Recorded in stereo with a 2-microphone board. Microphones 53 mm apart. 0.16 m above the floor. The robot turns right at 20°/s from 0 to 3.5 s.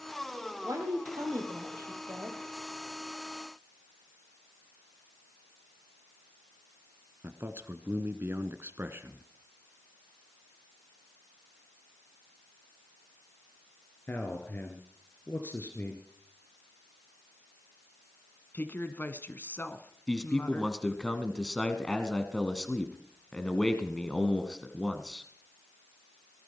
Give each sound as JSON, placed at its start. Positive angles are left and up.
{"t": 0.6, "sound": "a woman speaking", "azimuth_deg": -95, "distance_m": 4.5}
{"t": 7.2, "sound": "a man speaking", "side_deg": -45, "distance_m": 1.5}
{"t": 14.1, "sound": "a man speaking", "side_deg": 35, "distance_m": 2.5}
{"t": 18.5, "sound": "a woman speaking", "side_deg": 35, "distance_m": 1.5}
{"t": 20.1, "sound": "a man speaking", "side_deg": 15, "distance_m": 1.5}